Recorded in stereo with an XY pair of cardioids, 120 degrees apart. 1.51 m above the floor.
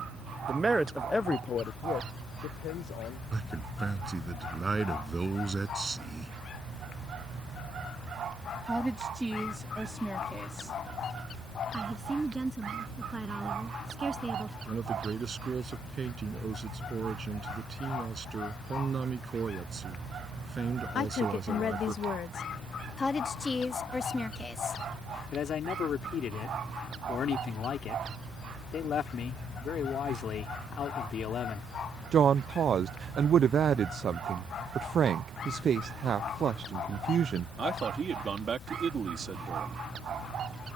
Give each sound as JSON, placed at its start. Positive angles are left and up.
{"t": 0.5, "sound": "a man speaking", "azimuth_deg": -30}
{"t": 3.3, "sound": "a man speaking", "azimuth_deg": -20}
{"t": 8.7, "sound": "a woman speaking", "azimuth_deg": -10}
{"t": 11.7, "sound": "a woman speaking", "azimuth_deg": -15}
{"t": 14.7, "sound": "a man speaking", "azimuth_deg": -30}
{"t": 20.9, "sound": "a woman speaking", "azimuth_deg": 55}
{"t": 23.0, "sound": "a woman speaking", "azimuth_deg": 25}
{"t": 25.3, "sound": "a man speaking", "azimuth_deg": 50}
{"t": 32.1, "sound": "a woman speaking", "azimuth_deg": -45}
{"t": 37.6, "sound": "a man speaking", "azimuth_deg": -35}